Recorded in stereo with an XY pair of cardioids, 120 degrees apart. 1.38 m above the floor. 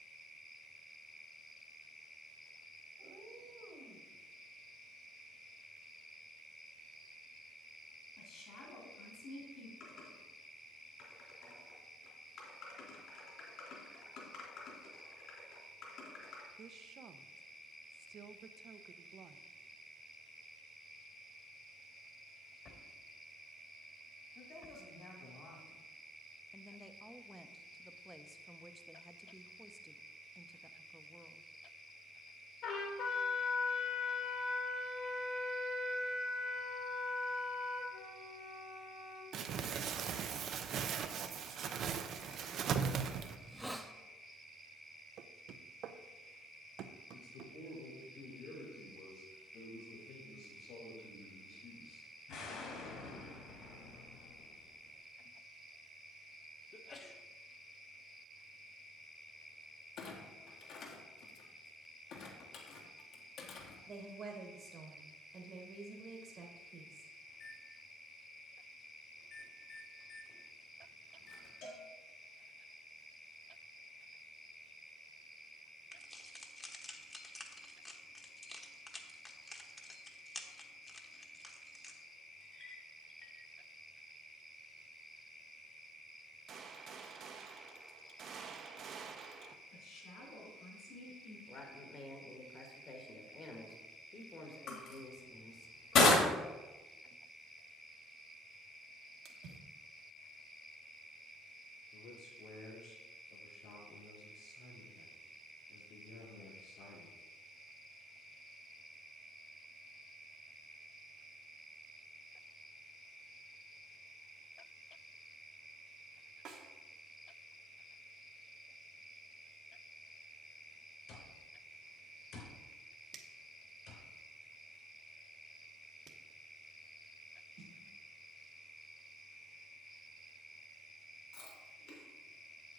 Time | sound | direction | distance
3.0 | a cat meowing | 65° right | 2.0 m
8.2 | a woman speaking | 70° left | 3.5 m
9.8 | typing on a keyboard | 65° left | 3 m
16.6 | a woman speaking | 50° right | 0.6 m
22.6 | a drawer | 55° left | 1.9 m
24.4 | a man speaking | 60° left | 2.5 m
26.5 | a woman speaking | straight ahead | 0.7 m
32.6 | a trumpet | 65° left | 2 m
37.9 | a flute | 60° left | 3 m
39.3 | crumpling | 60° right | 0.6 m
43.4 | a hiss | 5° right | 0.7 m
45.2 | knocking | 70° right | 0.5 m
47.1 | a man speaking | 70° left | 3 m
52.3 | an explosion | 65° left | 3 m
56.7 | a sneeze | 30° left | 1.0 m
60.0 | a clunk | 65° left | 1.5 m
63.9 | a woman speaking | 40° right | 1.3 m
67.3 | a microwave | 65° left | 2.5 m
71.6 | a cowbell | 70° left | 3.5 m
75.9 | keys jangling | 15° left | 1.0 m
82.4 | a clink | 45° left | 1.8 m
86.5 | a gunshot | 55° right | 0.8 m
89.7 | a woman speaking | 70° left | 4 m
91.5 | a man speaking | 45° left | 1.4 m
94.7 | crushing | 70° left | 3 m
99.2 | a splash | 65° right | 1.3 m
101.9 | a man speaking | 65° left | 3.5 m
116.5 | a snare drum | 70° right | 1.5 m
121.1 | an alarm clock | 60° left | 3 m
123.1 | a finger snap | 50° right | 1.1 m
127.6 | a snare drum | 55° right | 1.4 m
131.3 | chewing | 70° left | 4 m